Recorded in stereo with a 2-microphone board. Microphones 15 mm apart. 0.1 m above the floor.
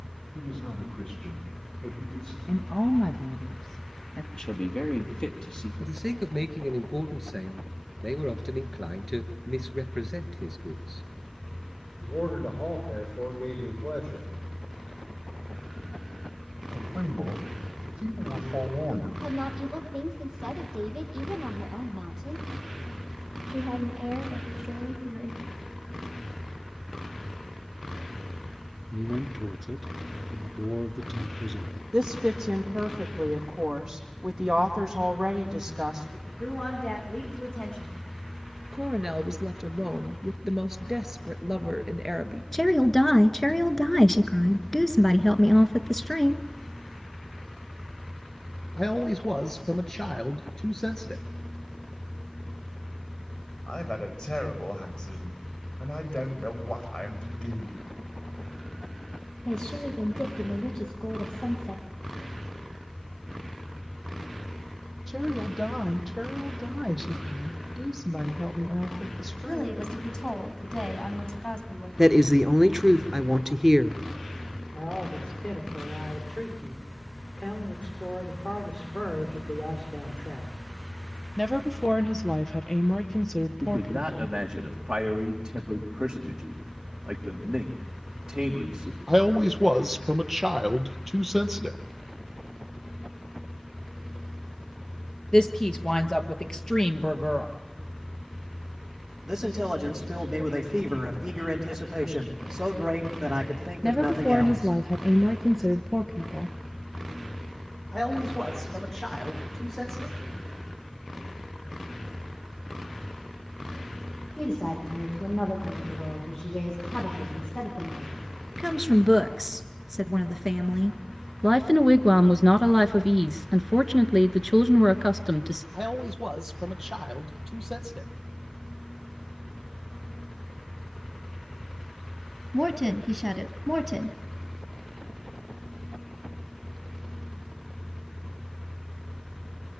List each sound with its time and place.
0.3 s a man speaking: 60° left (ahead or behind), 7.5 m
2.5 s a woman speaking: 30° left (ahead or behind), 1.4 m
4.3 s a man speaking: 55° left (ahead or behind), 3 m
5.8 s a man speaking: centre (ahead or behind), 1.7 m
12.0 s a man speaking: 65° left (ahead or behind), 5.5 m
16.6 s a man speaking: 60° right (ahead or behind), 5.5 m
19.2 s a woman speaking: 20° right (ahead or behind), 4 m
23.5 s a woman speaking: 20° right (ahead or behind), 6 m
28.9 s a man speaking: centre (ahead or behind), 1.2 m
31.9 s a woman speaking: 35° right (ahead or behind), 4.5 m
36.3 s a woman speaking: 75° left (ahead or behind), 8 m
38.7 s a woman speaking: 25° right (ahead or behind), 1.4 m
42.5 s a woman speaking: 20° left (ahead or behind), 1.2 m
48.8 s a man speaking: 25° left (ahead or behind), 1.4 m
53.7 s a man speaking: 65° left (ahead or behind), 6 m
59.5 s a woman speaking: 65° left (ahead or behind), 3 m
65.1 s a woman speaking: centre (ahead or behind), 3.5 m
69.5 s a woman speaking: 55° left (ahead or behind), 5 m
72.0 s a woman speaking: 20° right (ahead or behind), 1.2 m
74.7 s a man speaking: 70° left (ahead or behind), 7.5 m
81.4 s a woman speaking: 30° left (ahead or behind), 1.7 m
83.6 s a man speaking: 40° right (ahead or behind), 5 m
89.1 s a man speaking: 10° right (ahead or behind), 2 m
95.3 s a woman speaking: 50° left (ahead or behind), 2.5 m
99.3 s a man speaking: 25° right (ahead or behind), 6 m
103.8 s a woman speaking: 10° right (ahead or behind), 1.5 m
107.9 s a man speaking: 25° left (ahead or behind), 7.5 m
114.4 s a woman speaking: 70° left (ahead or behind), 8 m
118.6 s a woman speaking: 10° right (ahead or behind), 1.6 m
121.4 s a woman speaking: centre (ahead or behind), 1.2 m
125.7 s a man speaking: 15° right (ahead or behind), 2.5 m
132.5 s a woman speaking: centre (ahead or behind), 1.5 m